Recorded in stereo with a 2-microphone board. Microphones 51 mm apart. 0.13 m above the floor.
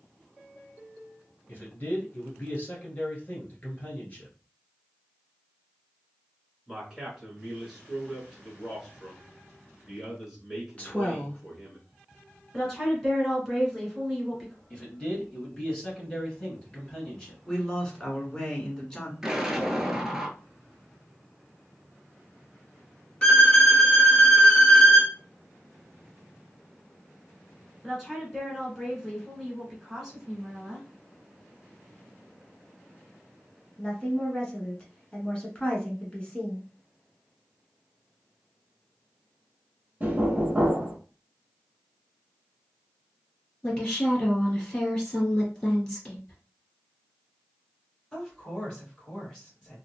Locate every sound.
1.5 s a man speaking: 35° left (ahead or behind), 1.7 m
6.7 s a man speaking: 5° right (ahead or behind), 1.7 m
10.8 s a woman speaking: 30° left (ahead or behind), 1.2 m
12.5 s a woman speaking: centre (ahead or behind), 1.6 m
14.7 s a man speaking: 20° left (ahead or behind), 1.7 m
17.4 s a man speaking: 15° left (ahead or behind), 1.1 m
19.2 s an explosion: 10° right (ahead or behind), 0.7 m
23.2 s a violin: 20° left (ahead or behind), 0.8 m
27.8 s a woman speaking: 5° right (ahead or behind), 1.2 m
33.8 s a woman speaking: 15° left (ahead or behind), 1.1 m
40.0 s knocking: 30° right (ahead or behind), 0.8 m
43.6 s a woman speaking: 10° left (ahead or behind), 1.8 m
48.1 s a woman speaking: 5° left (ahead or behind), 2 m